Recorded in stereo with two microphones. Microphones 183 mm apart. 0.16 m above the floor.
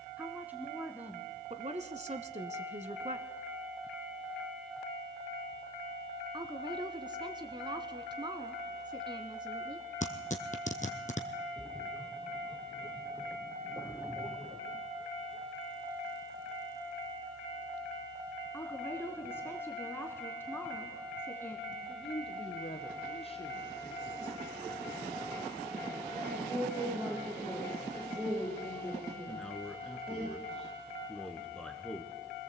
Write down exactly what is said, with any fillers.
How much more then? But what is the substance of his request? I'll go right over to Spencerville after it tomorrow, said Anne resolutely. I'll go right over to Spencerville after it tomorrow, said Anne. You begin to be rather patient. An hour afterwards, lulled by hope,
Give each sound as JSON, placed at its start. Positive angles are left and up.
{"t": 0.2, "sound": "a woman speaking", "side_deg": -10, "distance_m": 1.7}
{"t": 1.5, "sound": "a woman speaking", "side_deg": -40, "distance_m": 1.4}
{"t": 6.3, "sound": "a woman speaking", "side_deg": -25, "distance_m": 1.4}
{"t": 10.0, "sound": "tearing paper", "side_deg": 45, "distance_m": 1.5}
{"t": 11.6, "sound": "a splash", "side_deg": -10, "distance_m": 1.8}
{"t": 18.5, "sound": "a woman speaking", "side_deg": 10, "distance_m": 1.9}
{"t": 21.7, "sound": "a woman speaking", "side_deg": 30, "distance_m": 4.0}
{"t": 26.1, "sound": "a woman speaking", "side_deg": -30, "distance_m": 9.5}
{"t": 29.3, "sound": "a man speaking", "side_deg": 5, "distance_m": 2.5}